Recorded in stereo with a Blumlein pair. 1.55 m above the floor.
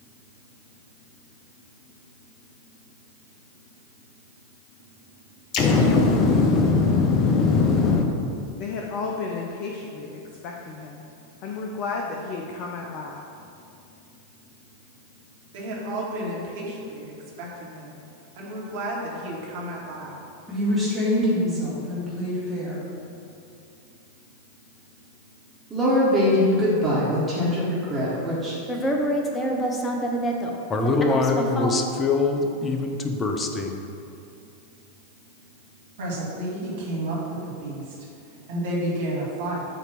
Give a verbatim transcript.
They had all been impatiently expecting him, and were glad that he had come at last. They had all been impatiently expecting him, and were glad that he had come at last. But he restrained himself and played fair. Laura bade him goodbye with tender regret, which reverberates there above San Benedetto. Our little island was filled even to bursting. Presently he came up with the beast, and they began a fight.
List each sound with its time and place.
5.5 s an explosion: 35° left, 0.6 m
8.6 s a woman speaking: 40° left, 0.6 m
15.5 s a woman speaking: 50° right, 1.6 m
20.5 s a woman speaking: 5° right, 2 m
25.7 s a woman speaking: 15° right, 1.6 m
28.7 s a woman speaking: 20° left, 1.0 m
30.7 s a man speaking: 20° left, 0.7 m
36.0 s a woman speaking: 55° right, 2 m